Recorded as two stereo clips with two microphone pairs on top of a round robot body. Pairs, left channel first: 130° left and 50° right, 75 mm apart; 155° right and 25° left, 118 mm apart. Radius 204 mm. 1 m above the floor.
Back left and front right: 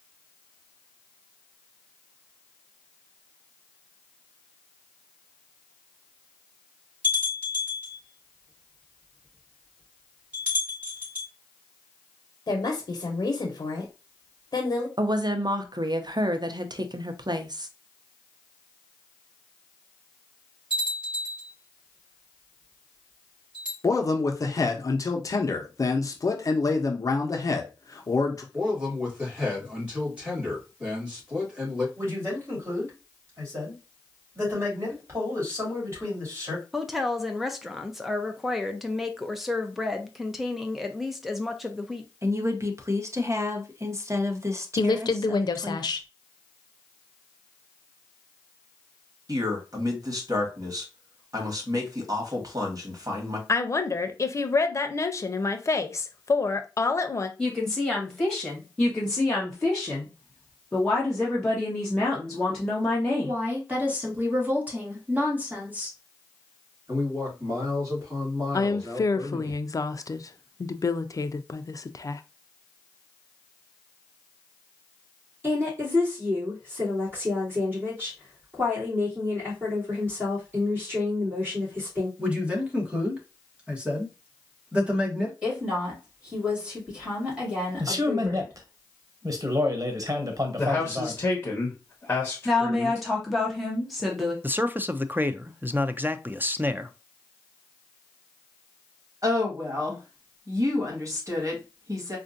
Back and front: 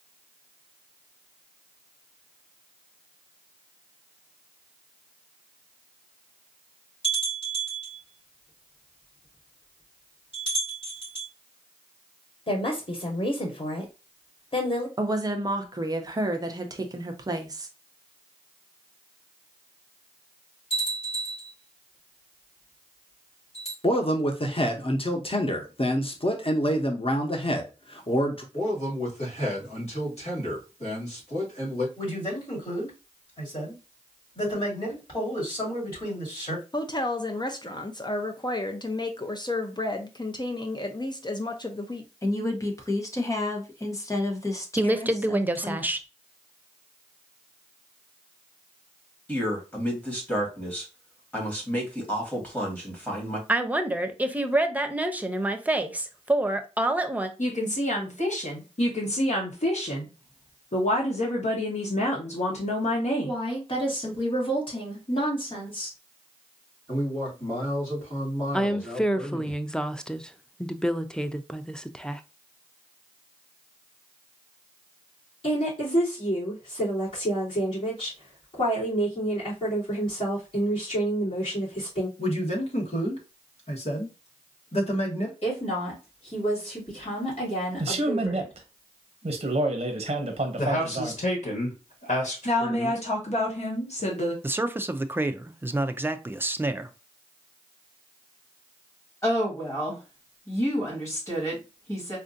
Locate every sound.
7.0 s a bell: 115° right, 3 m
12.5 s a woman speaking: 165° left, 1.0 m
15.0 s a woman speaking: 30° right, 0.7 m
20.7 s a bell: 125° right, 2.5 m
23.8 s a man speaking: 175° left, 0.9 m
28.5 s a man speaking: 125° right, 2.5 m
32.0 s a man speaking: 105° right, 3.5 m
36.7 s a woman speaking: 120° right, 0.8 m
42.2 s a woman speaking: 90° right, 1.0 m
44.8 s a woman speaking: 100° left, 0.5 m
49.3 s a man speaking: 80° right, 1.8 m
53.5 s a woman speaking: 95° left, 0.8 m
57.4 s a woman speaking: 140° right, 1.7 m
58.8 s a woman speaking: 145° right, 1.0 m
63.2 s a woman speaking: 115° right, 2.0 m
66.9 s a man speaking: 95° right, 3 m
68.5 s a woman speaking: 125° left, 0.6 m
75.4 s a woman speaking: 110° right, 3 m
82.2 s a man speaking: 125° right, 1.5 m
85.4 s a woman speaking: 120° right, 3 m
87.8 s a man speaking: 10° right, 1.1 m
90.6 s a man speaking: 155° right, 1.2 m
92.5 s a woman speaking: 135° right, 1.2 m
94.4 s a man speaking: 30° right, 0.6 m
99.2 s a woman speaking: 90° right, 2.5 m